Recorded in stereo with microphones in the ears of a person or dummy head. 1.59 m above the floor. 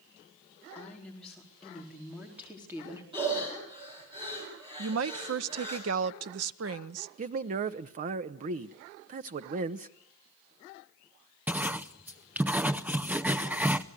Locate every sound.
0.8 s a woman speaking: 10° left (ahead or behind), 5 m; by 3.0 s 10° right (ahead or behind), 4.5 m
3.1 s breathing: 25° right (ahead or behind), 7 m
4.8 s a woman speaking: 85° right, 0.9 m
7.2 s a man speaking: 45° right (ahead or behind), 1.0 m
11.5 s writing: 5° right (ahead or behind), 0.7 m